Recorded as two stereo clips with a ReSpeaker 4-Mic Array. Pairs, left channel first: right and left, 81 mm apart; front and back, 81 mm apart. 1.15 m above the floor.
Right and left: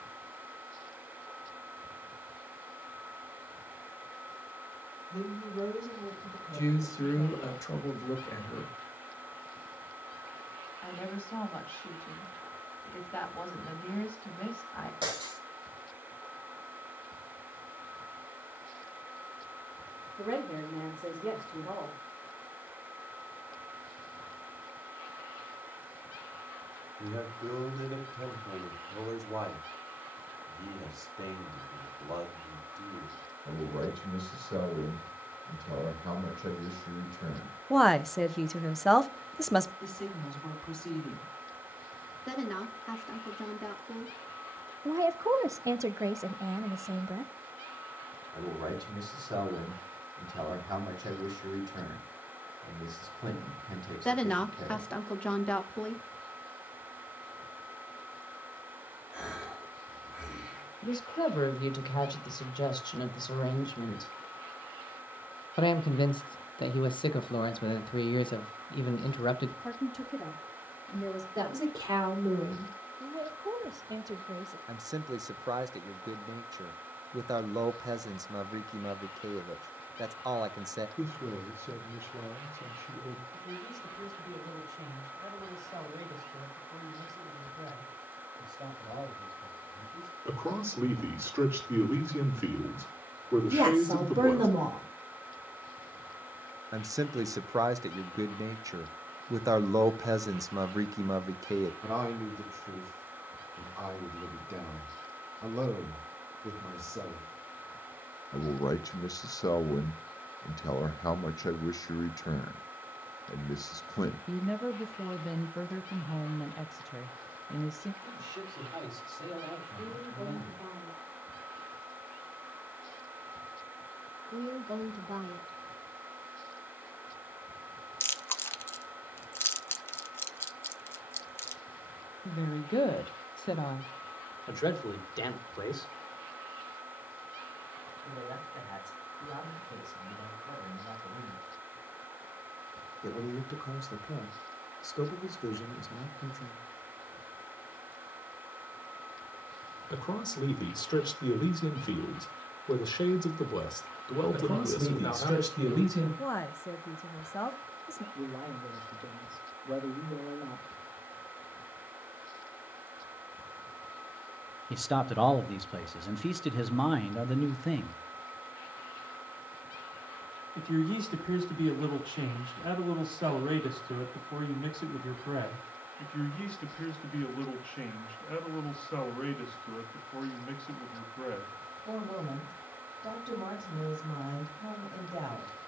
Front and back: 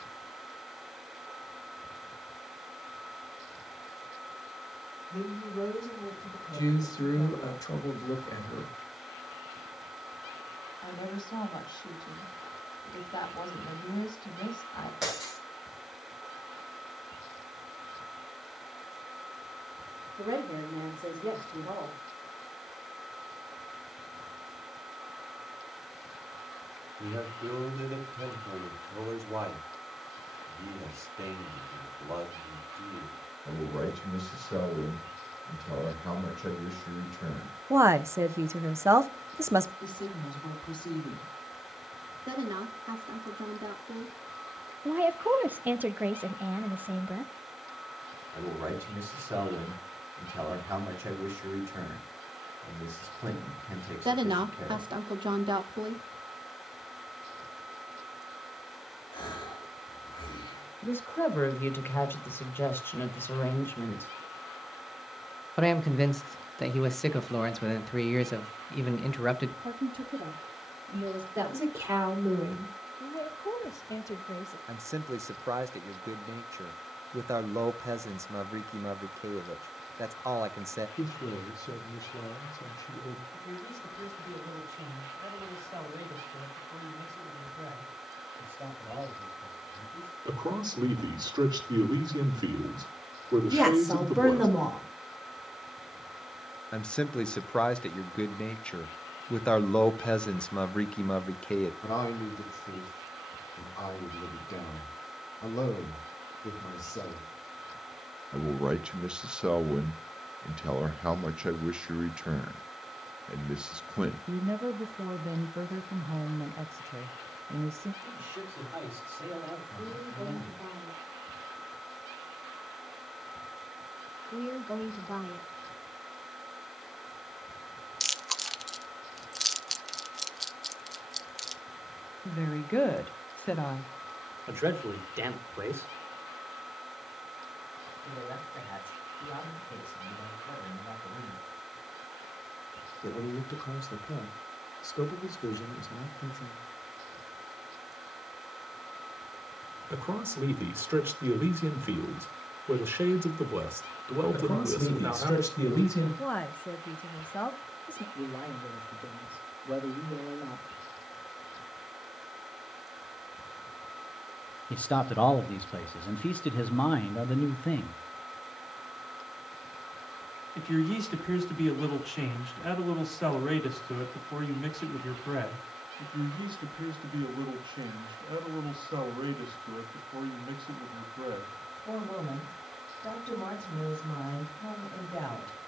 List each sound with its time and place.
5.1 s a woman speaking: 85° left, 8 m
6.5 s a man speaking: 40° right, 1.4 m
10.8 s a woman speaking: 20° right, 2 m
15.0 s breaking glass: 95° left, 7.5 m
20.2 s a woman speaking: 135° left, 2.0 m
27.0 s a man speaking: 130° left, 3 m
33.5 s a man speaking: 90° left, 4 m
37.7 s a woman speaking: 175° right, 0.5 m
39.8 s a woman speaking: 10° right, 3.5 m
42.3 s a woman speaking: 175° left, 1.7 m
44.9 s a woman speaking: 120° left, 0.5 m
48.3 s a man speaking: 120° left, 3.5 m
54.0 s a woman speaking: 165° right, 1.0 m
59.1 s a gasp: 15° left, 2.5 m
60.8 s a woman speaking: 60° right, 1.1 m
65.6 s a man speaking: 85° right, 0.5 m
69.6 s a woman speaking: 175° right, 1.7 m
71.3 s a woman speaking: 125° left, 3.5 m
73.0 s a woman speaking: 50° left, 0.7 m
74.7 s a man speaking: 130° left, 0.5 m
81.0 s a man speaking: 35° left, 1.4 m
83.3 s a man speaking: 130° left, 3.5 m
88.4 s a man speaking: 110° left, 5.5 m
90.2 s a man speaking: 150° left, 2 m
93.5 s a woman speaking: 95° left, 2.5 m
96.7 s a man speaking: 75° left, 0.6 m
101.8 s a man speaking: 40° left, 1.8 m
108.3 s a man speaking: 105° right, 0.6 m
114.3 s a woman speaking: straight behind, 0.6 m
118.0 s a man speaking: 115° left, 3.5 m
119.8 s a woman speaking: 115° left, 4.5 m
124.3 s a woman speaking: 100° left, 1.0 m
128.0 s chewing: 90° right, 0.5 m
132.2 s a woman speaking: 70° right, 0.7 m
134.5 s a man speaking: 125° right, 1.1 m
138.1 s a man speaking: 70° left, 6.5 m
143.0 s a man speaking: 40° right, 1.1 m
149.9 s a man speaking: 120° right, 1.1 m
154.3 s a man speaking: 50° left, 4.5 m
156.2 s a woman speaking: 55° right, 0.6 m
158.2 s a man speaking: 110° left, 1.5 m
164.7 s a man speaking: 10° left, 0.6 m
170.6 s a man speaking: 90° left, 2.5 m
176.0 s a man speaking: 165° right, 1.5 m
181.8 s a woman speaking: 80° left, 7 m